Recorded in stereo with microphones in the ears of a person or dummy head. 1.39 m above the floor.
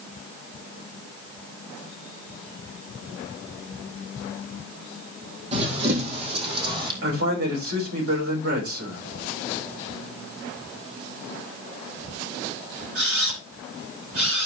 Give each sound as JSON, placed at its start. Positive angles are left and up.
{"t": 5.5, "sound": "running footsteps", "side_deg": -45, "distance_m": 2.0}
{"t": 7.0, "sound": "a man speaking", "side_deg": -65, "distance_m": 6.0}
{"t": 12.9, "sound": "a camera shutter", "side_deg": -60, "distance_m": 2.5}